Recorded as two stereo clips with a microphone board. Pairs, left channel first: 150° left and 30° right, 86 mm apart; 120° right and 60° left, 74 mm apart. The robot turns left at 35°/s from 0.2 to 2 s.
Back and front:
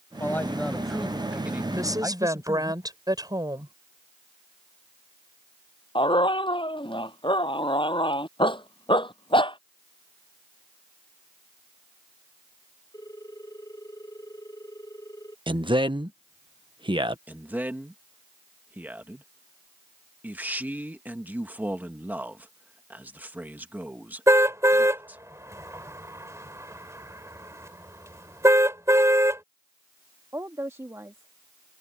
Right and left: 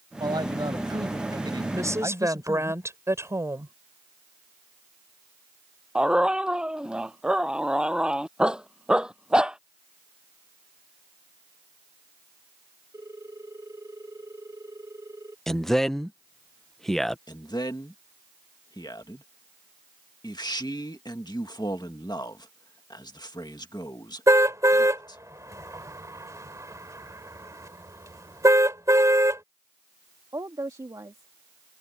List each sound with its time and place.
0.2 s a man speaking: 85° left; by 2.7 s 25° left
1.7 s a woman speaking: 20° left; by 3.7 s 10° left
6.0 s a dog barking: 140° left
12.9 s a ringtone: 105° left
15.5 s a man speaking: 35° right
17.3 s a man speaking: 100° right
24.3 s a car horn: 20° left
30.3 s a woman speaking: 25° left